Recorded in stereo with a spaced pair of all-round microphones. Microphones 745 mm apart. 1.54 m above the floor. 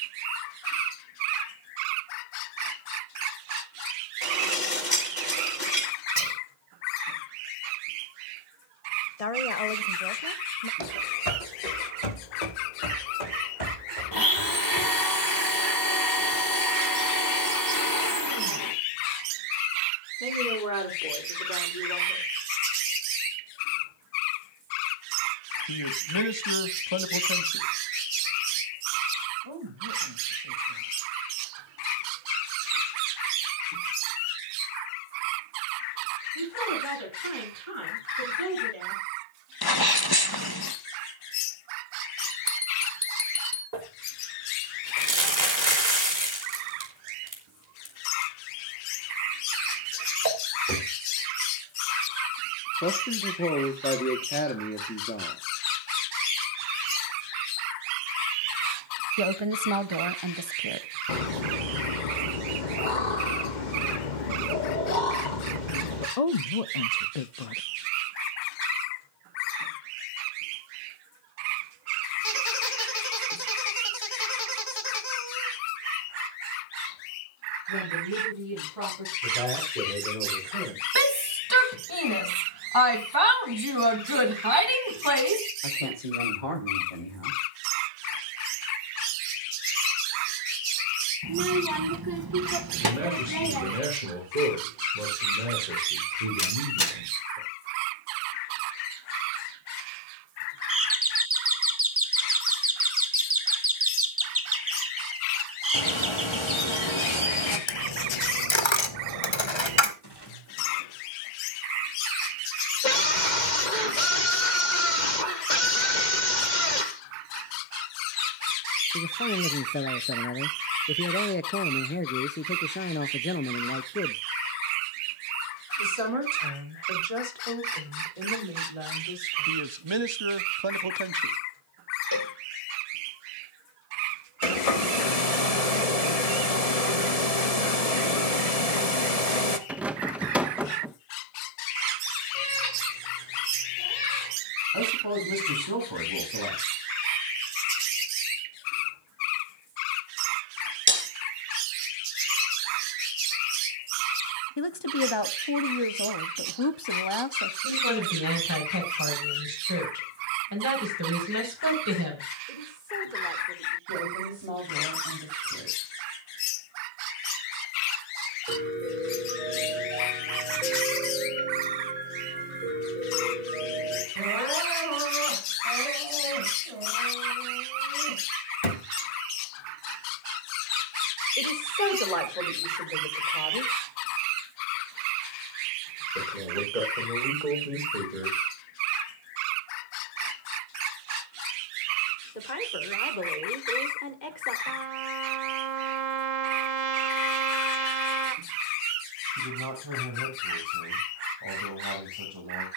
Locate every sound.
4.2 s dishes clattering: 75° left (ahead or behind), 7 m
6.2 s whispering: 50° right (ahead or behind), 1.5 m
9.2 s a woman speaking: 55° left (ahead or behind), 1.0 m
10.8 s running footsteps: 50° left (ahead or behind), 2.5 m; by 14.9 s 70° left (ahead or behind), 5.5 m
14.1 s a blender: 25° left (ahead or behind), 1.8 m
20.2 s a woman speaking: 75° right (ahead or behind), 3 m
25.7 s a man speaking: 35° left (ahead or behind), 1.5 m
29.4 s a woman speaking: 40° right (ahead or behind), 2.5 m
36.4 s a woman speaking: 40° right (ahead or behind), 9.5 m
39.6 s a sneeze: 30° left (ahead or behind), 1.0 m
42.3 s a bell: 70° right (ahead or behind), 3 m
43.7 s crumpling: 60° right (ahead or behind), 3.5 m
50.7 s a thud: 75° right (ahead or behind), 6 m
52.8 s a man speaking: 10° left (ahead or behind), 1.4 m
59.2 s a woman speaking: 40° right (ahead or behind), 1.0 m
61.1 s laughter: 75° left (ahead or behind), 1.2 m
66.2 s a woman speaking: 60° left (ahead or behind), 0.6 m
72.2 s a squeak: 35° left (ahead or behind), 2.5 m
77.7 s a woman speaking: 45° right (ahead or behind), 10 m
79.2 s a man speaking: 75° left (ahead or behind), 5.5 m
81.0 s a shout: 30° right (ahead or behind), 2.5 m
85.6 s a man speaking: 75° left (ahead or behind), 4 m
91.2 s a child speaking: 30° right (ahead or behind), 0.8 m
92.8 s a man speaking: 65° right (ahead or behind), 6.5 m
96.4 s a camera shutter: 90° left, 6 m
100.7 s a doorbell: 20° right (ahead or behind), 0.9 m
105.7 s a bird: 40° left (ahead or behind), 2.5 m
107.7 s a dropped coin: 35° left (ahead or behind), 1.3 m
110.0 s a splash: 30° left (ahead or behind), 4.5 m
112.8 s a scream: 75° left (ahead or behind), 1.2 m
118.9 s a man speaking: 15° left (ahead or behind), 0.5 m
125.8 s a woman speaking: 50° right (ahead or behind), 3 m
129.5 s a man speaking: 40° right (ahead or behind), 0.8 m
132.1 s a cowbell: 30° left (ahead or behind), 1.1 m
134.4 s a hair dryer: 55° left (ahead or behind), 1.1 m
139.7 s a rattle: centre (ahead or behind), 0.8 m
142.3 s a cat meowing: 75° left (ahead or behind), 4 m
144.7 s a man speaking: 40° right (ahead or behind), 6.5 m
150.9 s breaking glass: 15° right (ahead or behind), 3 m
154.6 s a woman speaking: 35° left (ahead or behind), 0.9 m
157.6 s a woman speaking: 20° right (ahead or behind), 5.5 m
162.5 s a woman speaking: 80° right, 2.5 m
163.9 s a woman speaking: 35° right (ahead or behind), 4 m
168.5 s a piano: 65° right (ahead or behind), 6.5 m
174.2 s crying: 50° right (ahead or behind), 8 m
178.6 s a thud: 60° left (ahead or behind), 2.5 m
181.4 s a woman speaking: 55° left (ahead or behind), 3 m
186.2 s a man speaking: 85° right, 5 m
192.3 s a woman speaking: 75° left (ahead or behind), 2 m
194.7 s a trumpet: 60° right (ahead or behind), 0.7 m
199.3 s a man speaking: 30° right (ahead or behind), 5.5 m